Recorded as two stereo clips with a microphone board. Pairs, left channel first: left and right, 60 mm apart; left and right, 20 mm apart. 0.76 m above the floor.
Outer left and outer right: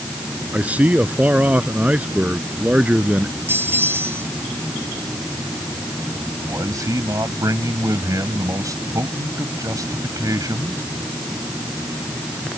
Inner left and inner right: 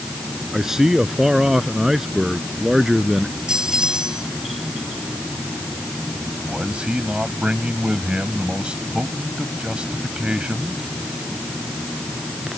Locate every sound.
0.5 s a man speaking: 25° right (ahead or behind)
3.5 s a bell: 40° right (ahead or behind)
6.4 s a man speaking: 70° right (ahead or behind)